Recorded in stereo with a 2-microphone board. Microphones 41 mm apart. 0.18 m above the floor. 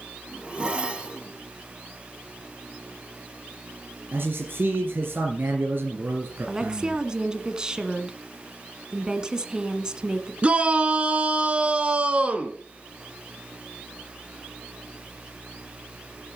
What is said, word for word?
As he succeeds, his son Mandibulism grows profound. Alexei Alexandrovich shivered and bent his hands to make the... Goal!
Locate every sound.
0.3 s a zipper: 25° right (ahead or behind), 1.6 m
4.1 s a man speaking: 55° right (ahead or behind), 2.5 m
6.5 s a woman speaking: 20° right (ahead or behind), 1.4 m
10.4 s a shout: 30° right (ahead or behind), 2 m